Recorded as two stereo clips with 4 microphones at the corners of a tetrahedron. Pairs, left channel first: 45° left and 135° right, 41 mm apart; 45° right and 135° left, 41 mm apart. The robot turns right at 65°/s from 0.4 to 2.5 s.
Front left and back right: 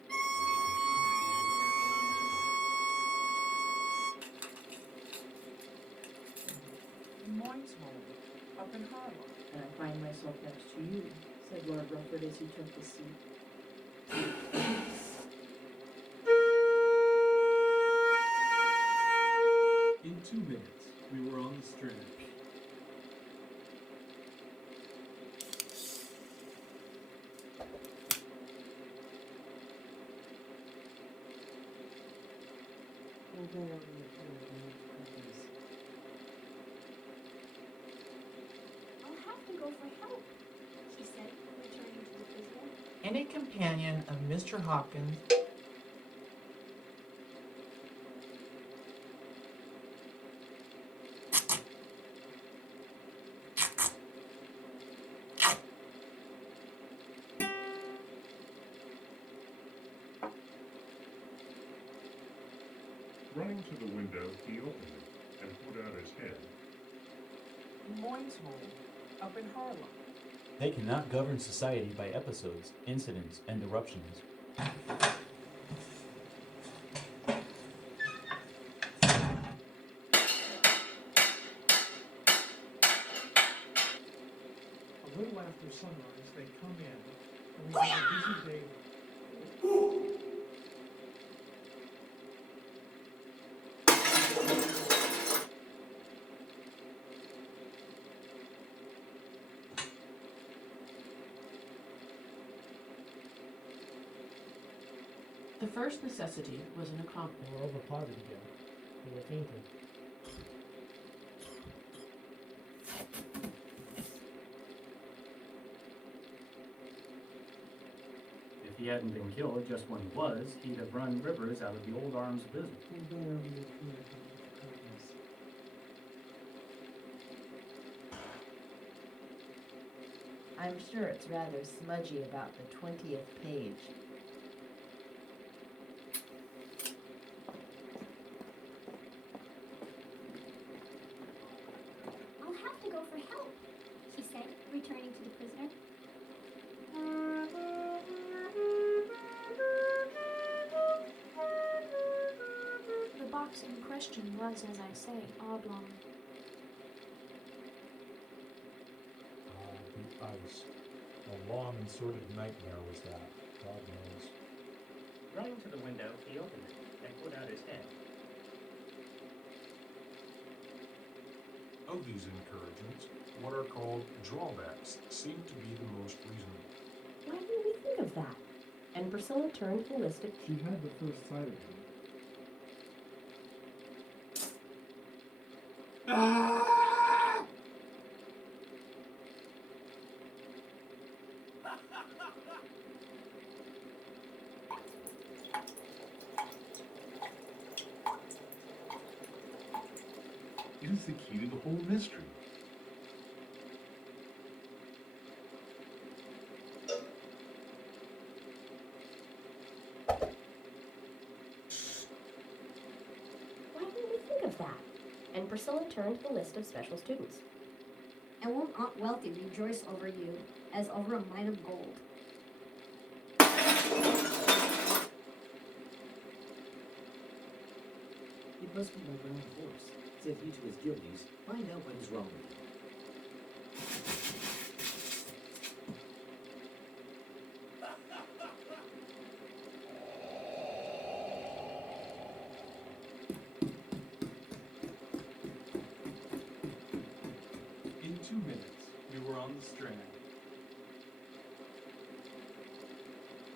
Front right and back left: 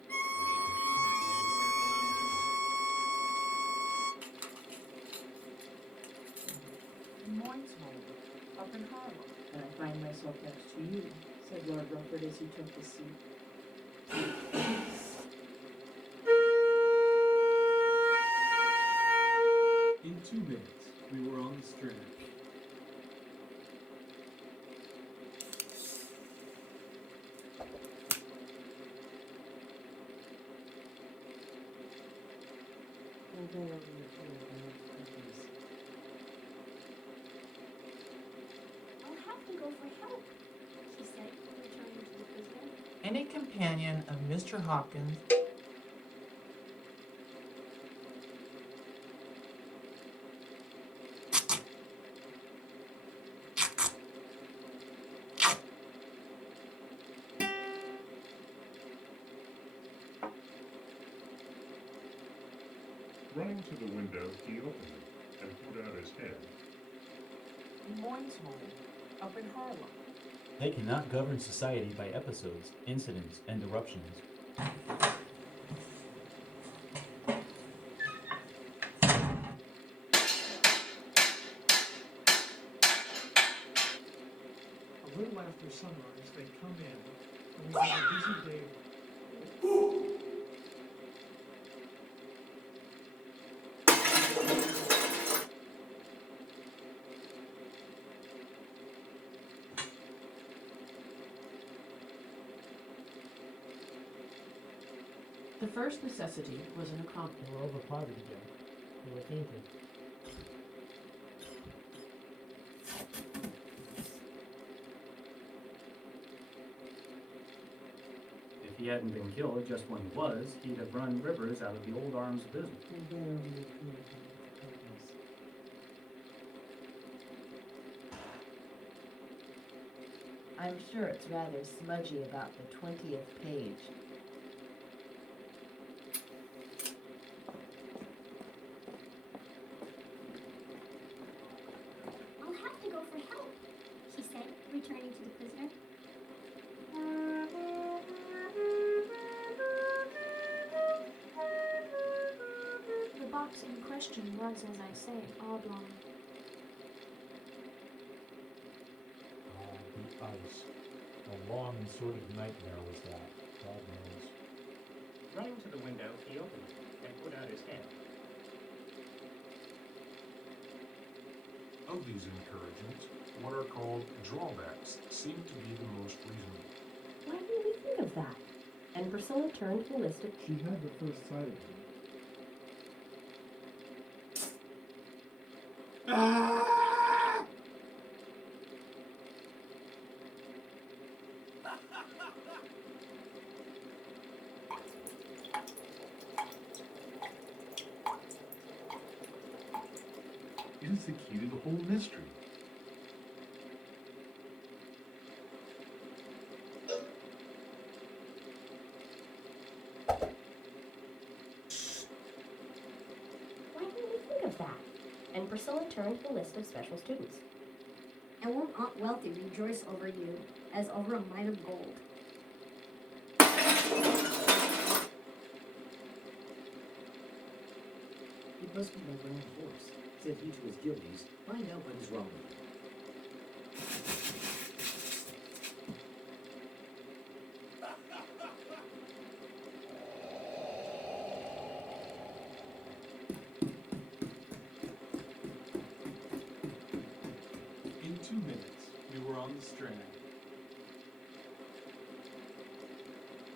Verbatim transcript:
In Moyne's home, up in Harlem. And I find myself next to you, said Lord Rufford as he took the seat. In two minutes, we were on the Strand. We'll go over the cookies. I'll have to go for help, she said, returning to the prisoner. Any companion of Mister Hopkins Running to the window, he opened it and put out his head. In Moyne's home, up in Harlem. They cannot govern society by episodes, incidents, and eruptions. A little after sunrise, they come in, and we have a busy day. The first necessity was an accomplice. They were overpowered again. They were fainting. If he hadn't been killed just when he was, he'd have run rivers out of the old arms of business. I'm sure it's rather smudgy about the twentieth page. Returning to the prisoner. The box in question was, as I say, oblong. Ah, the ice. A long and sordid nightmare was that. God knows. Running to the window, he opened it and put out his head. Of these encouragements, what are called drawbacks seem to be the most reasonable. Why didn't we think of that? And Priscilla turned holistic. She had the first sight of him. Ah! It is the key to the whole mystery. And Priscilla turned to the list of special students. And won't Aunt Wealthy rejoice over you as over a mine of gold? It must be my brown horse, said he to his guilties. Find out what is wrong with him. Two minutes, we were on the Strand.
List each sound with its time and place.
0.1 s a violin: 30° right, 3.5 m; by 4.1 s 110° left, 3.5 m
4.2 s a squeak: straight behind, 0.7 m
7.2 s a woman speaking: 150° left, 1.3 m
9.5 s a woman speaking: 85° left, 3.5 m
14.1 s throat clearing: 90° left, 3 m
16.2 s a flute: 110° left, 2 m
20.0 s a man speaking: 90° left, 3 m
22.2 s whispering: 110° left, 3 m
25.4 s tape being pulled: 135° left, 0.5 m
27.6 s a whoosh: 150° left, 0.7 m
33.3 s a woman speaking: 105° left, 3 m
39.0 s a woman speaking: 90° left, 1.8 m
43.0 s a woman speaking: 135° right, 1.0 m
45.3 s a cowbell: 60° right, 0.6 m
51.3 s tearing paper: 155° right, 0.6 m
57.4 s a guitar: 75° left, 0.8 m
60.2 s a thud: 85° left, 2.5 m
63.3 s a man speaking: 75° left, 3 m
67.8 s a woman speaking: 90° left, 1.4 m
70.6 s a man speaking: 25° right, 1.1 m
74.6 s a dog barking: 125° left, 0.5 m
80.1 s hammering: 30° left, 0.5 m
85.0 s a man speaking: 80° left, 1.9 m
87.7 s a shout: 120° left, 2.5 m
89.6 s a shout: 55° left, 1.6 m
93.9 s breaking glass: 105° left, 2.5 m
99.7 s dripping: 125° left, 1.8 m
105.6 s a woman speaking: 135° left, 1.9 m
107.4 s a man speaking: 35° right, 1.4 m
110.2 s a cough: 125° left, 1.2 m
112.5 s tape being pulled: 170° right, 1.3 m
118.6 s a man speaking: 95° left, 2.5 m
122.8 s a woman speaking: 95° left, 3 m
128.1 s a gunshot: 75° left, 1.3 m
130.6 s a woman speaking: 80° right, 1.1 m
136.1 s scissors: 75° left, 2.5 m
137.5 s footsteps: 165° left, 0.9 m; by 142.3 s 90° left, 3 m
142.4 s a woman speaking: 80° left, 2 m
146.9 s a flute: 100° left, 0.7 m
153.2 s a woman speaking: 130° left, 1.8 m
159.5 s a man speaking: 55° right, 1.2 m
165.3 s a man speaking: 70° left, 1.4 m
171.9 s a man speaking: 135° left, 1.9 m
177.3 s a woman speaking: 135° left, 1.4 m
180.4 s a man speaking: 70° left, 3 m
184.3 s crumpling: 110° left, 2 m
186.1 s a scream: 85° left, 3 m
191.6 s laughter: 90° left, 2.5 m
194.7 s dripping: 65° left, 1.7 m
200.8 s a man speaking: 85° left, 1.2 m
206.9 s a cowbell: 135° left, 1.5 m
210.1 s a whoosh: 65° left, 0.5 m
211.7 s snoring: 60° left, 2 m
213.7 s a woman speaking: 35° right, 1.0 m
218.4 s a woman speaking: 115° left, 2 m
223.4 s breaking glass: 105° left, 2 m
228.6 s a man speaking: 90° left, 3 m
233.7 s crumpling: 105° left, 1.9 m
237.8 s laughter: 70° left, 2.5 m
239.8 s breathing: 175° left, 1.9 m
243.3 s running footsteps: 175° right, 0.6 m; by 247.9 s 80° left, 2 m
248.0 s a man speaking: 70° left, 1.8 m